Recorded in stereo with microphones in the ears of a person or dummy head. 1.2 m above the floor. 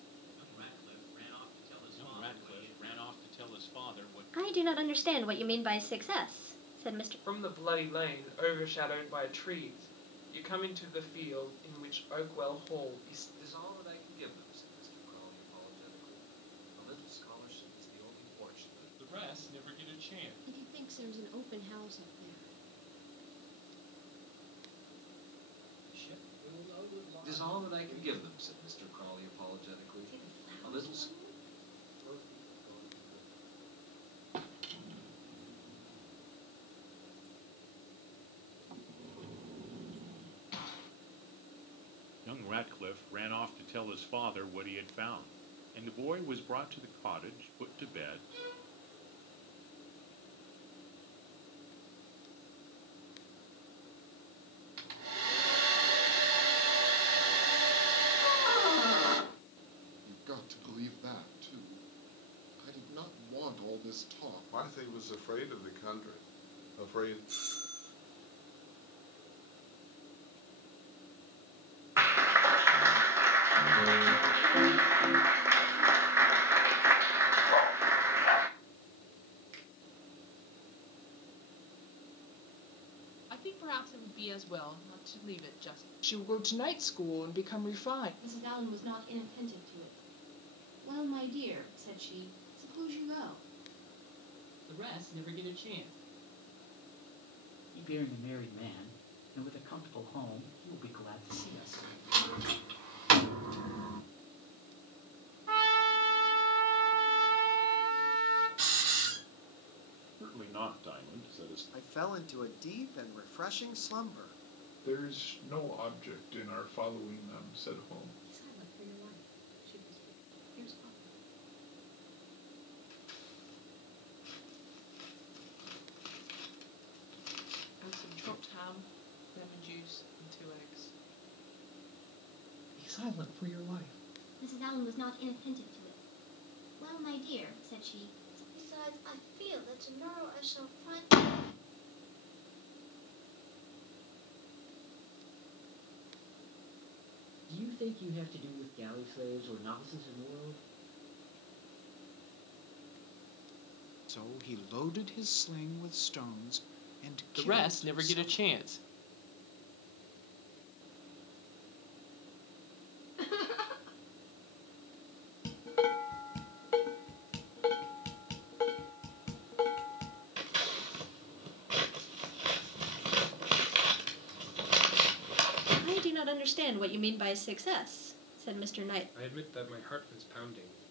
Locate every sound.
0.3 s a man speaking: 85° right, 3.5 m
2.0 s a man speaking: 25° left (ahead or behind), 1.4 m
4.3 s a woman speaking: 10° right (ahead or behind), 0.8 m
7.3 s a woman speaking: 20° left (ahead or behind), 2 m
13.4 s a man speaking: 80° right, 2 m
19.0 s a man speaking: 30° right (ahead or behind), 2.5 m
20.5 s a woman speaking: 60° right (ahead or behind), 1.0 m
25.9 s a man speaking: 70° right (ahead or behind), 3.5 m
27.2 s a man speaking: 75° right (ahead or behind), 3 m
30.1 s a woman speaking: 65° right (ahead or behind), 3.5 m
31.9 s a man speaking: 70° right (ahead or behind), 2 m
34.3 s a drawer: 40° right (ahead or behind), 0.6 m
40.5 s a gunshot: 50° left (ahead or behind), 2 m
42.2 s a man speaking: 45° right (ahead or behind), 0.5 m
48.3 s a violin: 65° right (ahead or behind), 1.3 m
54.8 s a hair dryer: 75° right (ahead or behind), 4 m
58.2 s a squeak: 50° left (ahead or behind), 1.0 m
60.0 s a man speaking: 80° right, 1.4 m
64.5 s a man speaking: 55° left (ahead or behind), 1.2 m
67.3 s a doorbell: 70° right (ahead or behind), 2.5 m
72.0 s a clap: 15° right (ahead or behind), 1.0 m
77.5 s a dog barking: 35° left (ahead or behind), 2 m
79.5 s a finger snap: 75° right (ahead or behind), 2.5 m
83.3 s a woman speaking: 20° left (ahead or behind), 1.1 m
86.0 s a woman speaking: 15° left (ahead or behind), 1.0 m
88.2 s a woman speaking: 70° right (ahead or behind), 3 m
94.7 s a man speaking: 55° right (ahead or behind), 1.8 m
97.7 s a man speaking: 70° left (ahead or behind), 1.9 m
101.3 s a door slam: 80° right, 2.5 m
105.5 s a trumpet: 65° right (ahead or behind), 2 m
108.6 s a hiss: 65° right (ahead or behind), 3 m
110.2 s a man speaking: 25° right (ahead or behind), 0.7 m
111.7 s a man speaking: 80° left, 0.9 m
114.8 s a man speaking: 30° left (ahead or behind), 1.6 m
118.2 s a woman speaking: 55° right (ahead or behind), 3 m
122.9 s scissors: 80° left, 1.8 m
127.8 s a woman speaking: 60° left (ahead or behind), 1.5 m
132.8 s a woman speaking: 10° right (ahead or behind), 1.5 m
134.4 s a woman speaking: 50° left (ahead or behind), 2.5 m
138.6 s a woman speaking: 70° right (ahead or behind), 4 m
141.1 s a door slam: 65° left (ahead or behind), 0.8 m
147.5 s a man speaking: 40° right (ahead or behind), 1.4 m
154.1 s a woman speaking: 55° left (ahead or behind), 0.6 m
157.4 s a man speaking: 65° left (ahead or behind), 0.8 m
163.2 s laughter: 65° left (ahead or behind), 1.2 m
165.4 s dishes clattering: 15° left (ahead or behind), 0.9 m
170.4 s scissors: 30° right (ahead or behind), 0.9 m
175.8 s a woman speaking: 35° right (ahead or behind), 0.9 m
179.2 s a man speaking: centre (ahead or behind), 1.2 m